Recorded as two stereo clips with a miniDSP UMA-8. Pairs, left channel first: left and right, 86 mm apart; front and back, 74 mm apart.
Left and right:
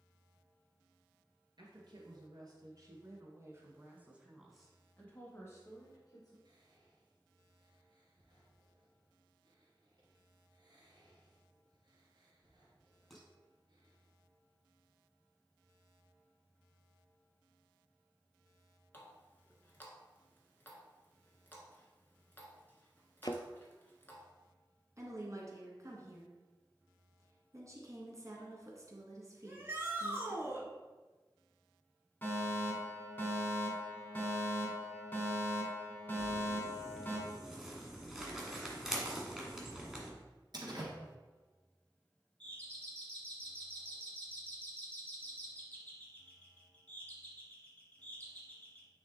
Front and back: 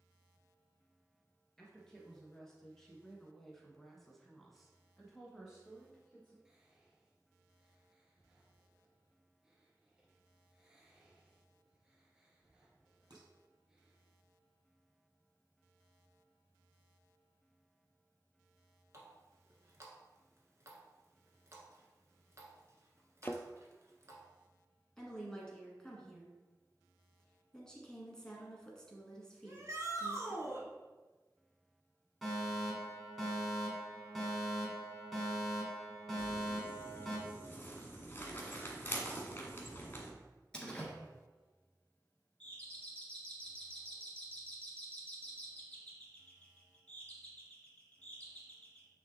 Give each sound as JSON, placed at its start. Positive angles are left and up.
{"t": 1.6, "sound": "a woman speaking", "azimuth_deg": -80, "distance_m": 2.5}
{"t": 6.5, "sound": "whispering", "azimuth_deg": -100, "distance_m": 2.5}
{"t": 13.1, "sound": "dishes clattering", "azimuth_deg": 175, "distance_m": 2.5}
{"t": 18.9, "sound": "a running tap", "azimuth_deg": 150, "distance_m": 1.4}
{"t": 23.2, "sound": "a thud", "azimuth_deg": 55, "distance_m": 0.5}
{"t": 25.0, "sound": "a woman speaking", "azimuth_deg": -75, "distance_m": 1.7}
{"t": 29.4, "sound": "a shout", "azimuth_deg": -145, "distance_m": 1.9}
{"t": 32.2, "sound": "a fire alarm", "azimuth_deg": 90, "distance_m": 2.0}
{"t": 36.2, "sound": "crumpling", "azimuth_deg": -10, "distance_m": 1.5}
{"t": 40.5, "sound": "a door slam", "azimuth_deg": -75, "distance_m": 1.7}
{"t": 42.4, "sound": "a doorbell", "azimuth_deg": 45, "distance_m": 1.5}